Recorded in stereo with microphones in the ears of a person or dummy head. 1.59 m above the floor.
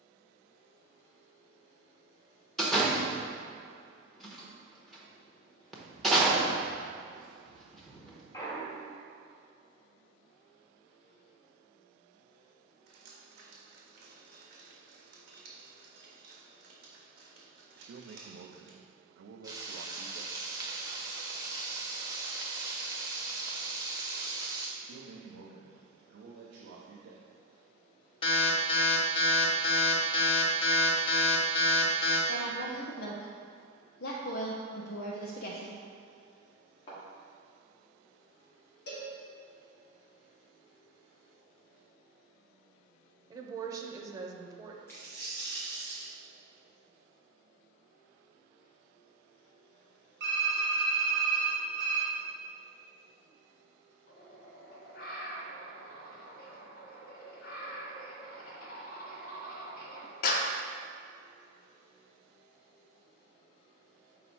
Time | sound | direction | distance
2.6 | a door slam | 5° left (ahead or behind) | 1.2 m
8.3 | a clunk | 20° left (ahead or behind) | 1.5 m
12.9 | dripping | 60° right (ahead or behind) | 1.6 m
17.8 | a man speaking | 70° right (ahead or behind) | 0.7 m
19.4 | frying | 20° right (ahead or behind) | 0.7 m
24.8 | a man speaking | 65° right (ahead or behind) | 0.9 m
28.2 | an alarm | 35° left (ahead or behind) | 1.3 m
32.3 | a woman speaking | 70° left (ahead or behind) | 0.7 m
36.9 | a thud | 40° left (ahead or behind) | 1.7 m
38.9 | a cowbell | 75° left (ahead or behind) | 1.3 m
43.3 | a woman speaking | 25° right (ahead or behind) | 1.0 m
44.9 | a dropped coin | 15° left (ahead or behind) | 1.9 m
50.2 | typing on a keyboard | 70° right (ahead or behind) | 1.8 m
54.1 | a bird | 60° left (ahead or behind) | 1.6 m
60.2 | a clap | 60° left (ahead or behind) | 0.8 m